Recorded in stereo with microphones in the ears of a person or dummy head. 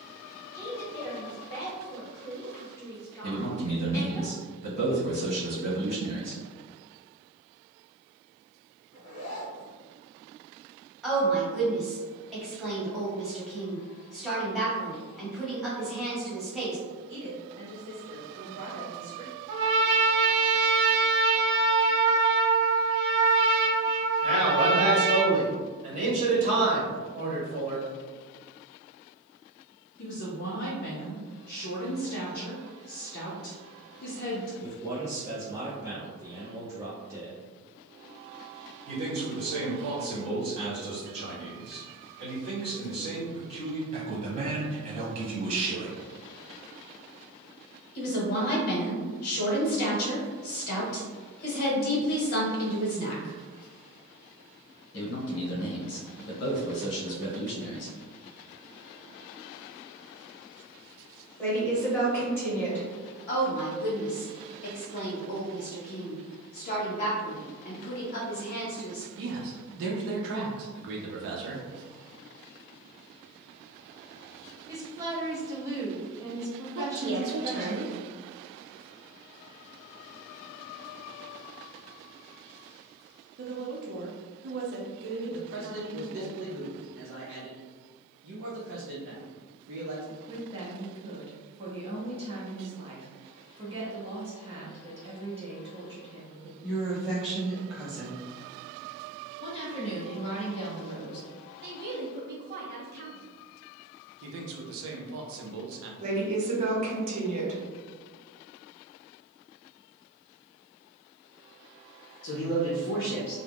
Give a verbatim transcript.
They were mocking me their names, but both were socialist revolutionaries. "Oh my goodness," exclaimed old Mister King, starting backward and putting up his hands to his face. Edith enters this room from private history. "Now, run back slowly, an inch at a time," ordered Fuller. He was a one-eyed man, short in stature, stout, his head... With one spasmodic bound, the animal dropped dead. He thinks with the same thought symbols as does the Chinese, and he thinks in the same peculiar... Echoed the man, and I'll give you a shilling. He was a one-eyed man, short in stature, stout, his head deeply sunk into his neck. They would not give me their names, but both were socialist revolutionaries. Lady Isabel continued. "Oh my goodness," exclaimed old Mister King, starting backward and putting up his hands to his... "Yes, there's their tracks," agreed the professor. "His flatteries delude, and his professions return." For the little dwarf, who was a good... The president was visibly moved as I added, "You are the president now. Realize with that he could, for the only time in his life, forget the lost hand that every day tortured him. Your affectionate cousin." One afternoon in riding down the road, "They really put me quite out of count." He thinks with the same thought symbols and... Lady Isabel continued. So he loaded four ships,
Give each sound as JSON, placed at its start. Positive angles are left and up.
{"t": 0.6, "sound": "a woman speaking", "side_deg": 15, "distance_m": 1.0}
{"t": 3.2, "sound": "a man speaking", "side_deg": -45, "distance_m": 1.4}
{"t": 8.9, "sound": "a zipper", "side_deg": 60, "distance_m": 1.0}
{"t": 11.0, "sound": "a woman speaking", "side_deg": 0, "distance_m": 1.1}
{"t": 17.1, "sound": "a woman speaking", "side_deg": -45, "distance_m": 1.2}
{"t": 19.5, "sound": "a trumpet", "side_deg": -65, "distance_m": 0.6}
{"t": 24.2, "sound": "a man speaking", "side_deg": -45, "distance_m": 1.2}
{"t": 30.0, "sound": "a woman speaking", "side_deg": 50, "distance_m": 0.6}
{"t": 34.6, "sound": "a man speaking", "side_deg": -15, "distance_m": 0.9}
{"t": 38.9, "sound": "a man speaking", "side_deg": -55, "distance_m": 1.0}
{"t": 43.9, "sound": "a man speaking", "side_deg": -30, "distance_m": 1.1}
{"t": 48.0, "sound": "a woman speaking", "side_deg": 55, "distance_m": 0.9}
{"t": 54.9, "sound": "a man speaking", "side_deg": 65, "distance_m": 1.0}
{"t": 61.4, "sound": "a woman speaking", "side_deg": 10, "distance_m": 1.1}
{"t": 63.3, "sound": "a woman speaking", "side_deg": 45, "distance_m": 0.5}
{"t": 69.2, "sound": "a man speaking", "side_deg": -60, "distance_m": 0.5}
{"t": 74.7, "sound": "a woman speaking", "side_deg": -20, "distance_m": 0.7}
{"t": 76.8, "sound": "a woman speaking", "side_deg": -55, "distance_m": 0.5}
{"t": 83.4, "sound": "a woman speaking", "side_deg": -55, "distance_m": 0.6}
{"t": 85.3, "sound": "a man speaking", "side_deg": -70, "distance_m": 0.7}
{"t": 90.3, "sound": "a woman speaking", "side_deg": -35, "distance_m": 0.7}
{"t": 96.6, "sound": "a woman speaking", "side_deg": 0, "distance_m": 1.1}
{"t": 99.4, "sound": "a woman speaking", "side_deg": 35, "distance_m": 0.8}
{"t": 101.6, "sound": "a woman speaking", "side_deg": -55, "distance_m": 0.5}
{"t": 104.2, "sound": "a man speaking", "side_deg": -75, "distance_m": 0.6}
{"t": 106.0, "sound": "a woman speaking", "side_deg": -45, "distance_m": 0.9}
{"t": 112.2, "sound": "a man speaking", "side_deg": 65, "distance_m": 0.6}